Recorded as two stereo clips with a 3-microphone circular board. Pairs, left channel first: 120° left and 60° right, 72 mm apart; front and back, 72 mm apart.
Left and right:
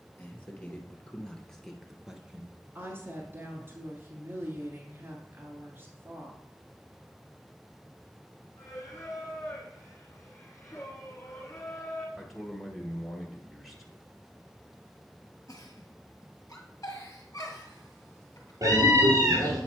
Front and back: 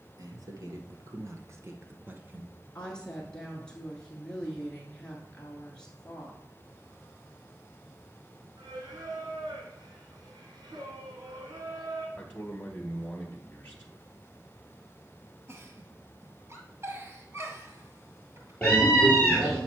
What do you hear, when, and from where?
0.2 s a man speaking: 175° right, 1.9 m; by 2.5 s 125° right, 1.2 m
2.8 s a woman speaking: 65° right, 1.2 m
8.6 s singing: 165° left, 2.5 m
12.2 s a man speaking: 35° left, 1.4 m
15.5 s a giggle: 140° left, 1.8 m
18.6 s a scream: 70° right, 2 m